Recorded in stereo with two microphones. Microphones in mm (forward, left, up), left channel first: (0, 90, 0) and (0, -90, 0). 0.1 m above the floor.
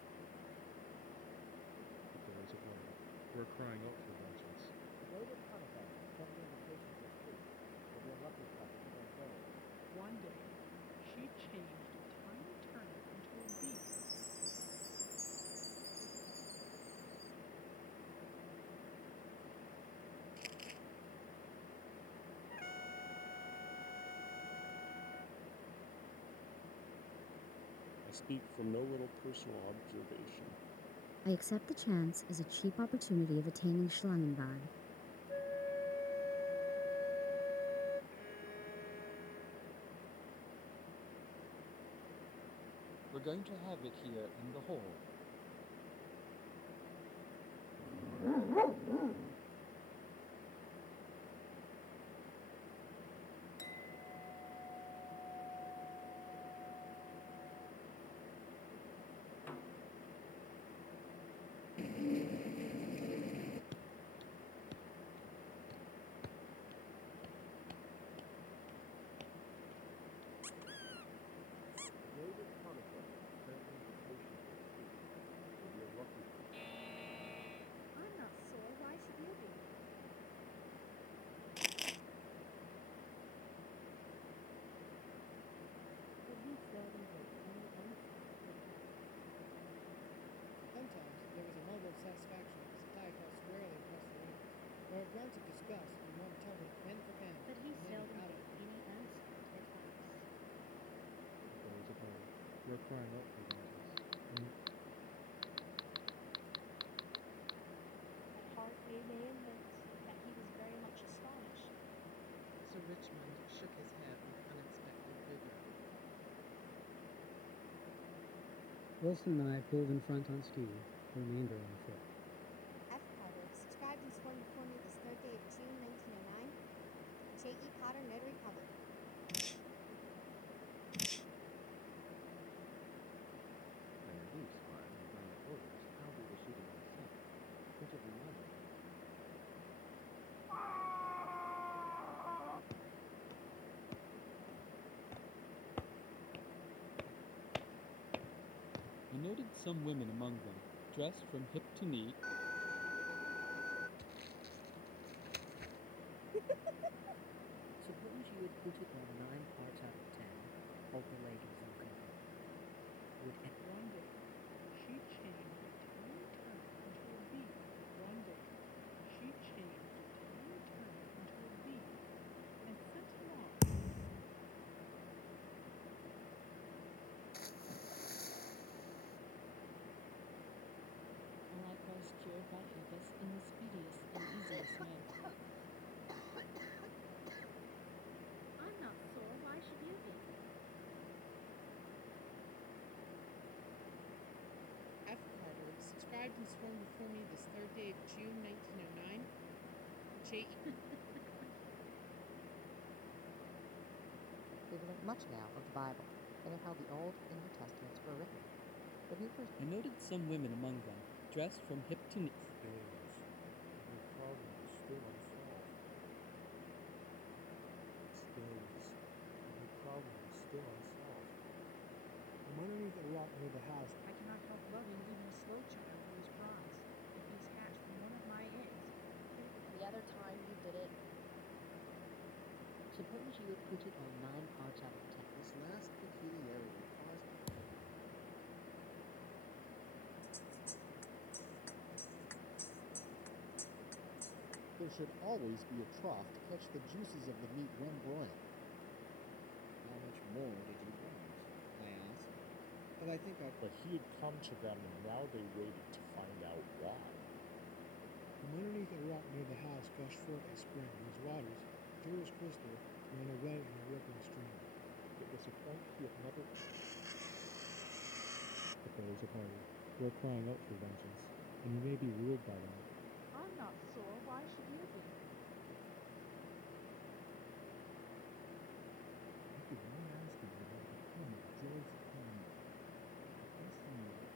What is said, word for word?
Okay, that's a plan. We're crying out for vengeance. One day, she changed a tiny turnip into a bee. I speak from no little personal observation. I accept the chance as a cheap opportunity of attaining Schlangenbad. We're going to have it here in the hall. Satisfaction as a tie fell squarely across the ring. There were grunts of disgust and one tumbled pen for pen. But he seldom gave any answer to their thoughts. There was a plan. We're crying out for vengeance. Mm. At heart, we may admit that he was very much astonished. Sir Richmond shook his head with unexpected vigor. Wilson and I pulled in front on ski. The remainder on foot. F. Potter, subscribed and sworn before me this third day of June nineteen oh nine. J. E. Potter, Notary Public. When a leaf squire and my orders, I'll do the shooting myself. Which of you want it? I noted some women among them, dressed from hip to knee. Suppose you had put it on nine parts out of ten, of the ladies in company. Would it one day, she changed a tiny turnip into a bee. One day, she changed a tiny turnip into a bee, and sent him off. Likewise cured by Hephaestus in the speediest and easiest way. I'm not sore, why should you be? F. Carter, subscribed and sworn before me this third day of June nineteen oh nine. J. E. We've learned much now of the Bible, and of how the Old and New Testaments were written. The New First. I noted some women among them, dressed from hip to knee. The problem is still unsolved. Stays. The problem is still unsolved. I'm underneath a rock near the house. I cannot help loving even a slow child who is bronze. If he's hatched from one of my eggs. The other time you did it. Suppose you had put it on nine parts out of ten. This last peculiarity caused there should always be a trough to catch the juices of the meat when broiled. How much more did you want? I asked. But I think I... But he had come to them, and now they waited to find out why. From underneath a rock near the house gushed forth a spring, whose waters, clear as crystal, ran away in a rippling stream. It was a point he had never... But there was a party. We're crying out for vengeance, and you may be ruled by that. I'm not sore, why should you be? I could not ask you about the home of George Conway. The question is,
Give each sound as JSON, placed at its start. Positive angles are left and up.
{"t": 2.1, "sound": "a man speaking", "side_deg": -80}
{"t": 5.0, "sound": "a man speaking", "side_deg": 20}
{"t": 9.9, "sound": "a woman speaking", "side_deg": 0}
{"t": 13.4, "sound": "a chime", "side_deg": -15}
{"t": 20.4, "sound": "crumpling", "side_deg": -55}
{"t": 22.5, "sound": "a trumpet", "side_deg": 55}
{"t": 28.1, "sound": "a man speaking", "side_deg": 60}
{"t": 31.2, "sound": "a woman speaking", "side_deg": 20}
{"t": 35.3, "sound": "a flute", "side_deg": 20}
{"t": 38.1, "sound": "a violin", "side_deg": 55}
{"t": 43.1, "sound": "a man speaking", "side_deg": -5}
{"t": 47.8, "sound": "a dog barking", "side_deg": 10}
{"t": 53.6, "sound": "a clink", "side_deg": 20}
{"t": 59.5, "sound": "a snare drum", "side_deg": 10}
{"t": 61.8, "sound": "dishes clattering", "side_deg": 50}
{"t": 63.7, "sound": "footsteps", "side_deg": -90}
{"t": 70.4, "sound": "a squeak", "side_deg": -10}
{"t": 72.0, "sound": "a man speaking", "side_deg": -5}
{"t": 76.5, "sound": "a buzzer", "side_deg": 0}
{"t": 78.0, "sound": "a woman speaking", "side_deg": 60}
{"t": 81.6, "sound": "crumpling", "side_deg": 0}
{"t": 86.3, "sound": "a woman speaking", "side_deg": 40}
{"t": 90.7, "sound": "a man speaking", "side_deg": 50}
{"t": 97.5, "sound": "a woman speaking", "side_deg": -50}
{"t": 101.5, "sound": "a man speaking", "side_deg": -60}
{"t": 103.5, "sound": "typing on a keyboard", "side_deg": -25}
{"t": 108.3, "sound": "a woman speaking", "side_deg": 40}
{"t": 112.7, "sound": "a woman speaking", "side_deg": -75}
{"t": 119.0, "sound": "a man speaking", "side_deg": 25}
{"t": 122.9, "sound": "a woman speaking", "side_deg": 40}
{"t": 129.3, "sound": "dripping", "side_deg": 5}
{"t": 134.1, "sound": "a man speaking", "side_deg": -10}
{"t": 140.5, "sound": "a scream", "side_deg": 5}
{"t": 142.7, "sound": "footsteps", "side_deg": 20}
{"t": 149.1, "sound": "a man speaking", "side_deg": 25}
{"t": 152.2, "sound": "a violin", "side_deg": 5}
{"t": 154.0, "sound": "sawing", "side_deg": -65}
{"t": 156.3, "sound": "a giggle", "side_deg": -45}
{"t": 157.8, "sound": "a man speaking", "side_deg": -55}
{"t": 163.6, "sound": "a woman speaking", "side_deg": 50}
{"t": 167.9, "sound": "a woman speaking", "side_deg": 45}
{"t": 173.6, "sound": "a thud", "side_deg": 40}
{"t": 177.3, "sound": "a splash", "side_deg": 60}
{"t": 181.5, "sound": "a woman speaking", "side_deg": -35}
{"t": 184.1, "sound": "a cough", "side_deg": -20}
{"t": 188.6, "sound": "a woman speaking", "side_deg": -75}
{"t": 195.1, "sound": "a woman speaking", "side_deg": -55}
{"t": 200.7, "sound": "a giggle", "side_deg": -75}
{"t": 204.7, "sound": "a man speaking", "side_deg": -25}
{"t": 209.6, "sound": "a man speaking", "side_deg": 30}
{"t": 212.4, "sound": "a man speaking", "side_deg": -45}
{"t": 218.1, "sound": "a man speaking", "side_deg": -35}
{"t": 222.5, "sound": "a man speaking", "side_deg": -45}
{"t": 224.1, "sound": "a woman speaking", "side_deg": -70}
{"t": 229.7, "sound": "a woman speaking", "side_deg": -10}
{"t": 232.9, "sound": "a man speaking", "side_deg": -30}
{"t": 235.3, "sound": "a man speaking", "side_deg": 55}
{"t": 237.5, "sound": "a thud", "side_deg": 30}
{"t": 240.2, "sound": "scissors", "side_deg": 10}
{"t": 244.8, "sound": "a man speaking", "side_deg": -45}
{"t": 249.8, "sound": "a man speaking", "side_deg": -45}
{"t": 253.6, "sound": "a man speaking", "side_deg": -55}
{"t": 258.4, "sound": "a man speaking", "side_deg": 50}
{"t": 265.2, "sound": "a man speaking", "side_deg": -40}
{"t": 266.5, "sound": "cutlery clinking", "side_deg": -15}
{"t": 268.9, "sound": "a man speaking", "side_deg": -55}
{"t": 273.3, "sound": "a woman speaking", "side_deg": -20}
{"t": 279.6, "sound": "a man speaking", "side_deg": -75}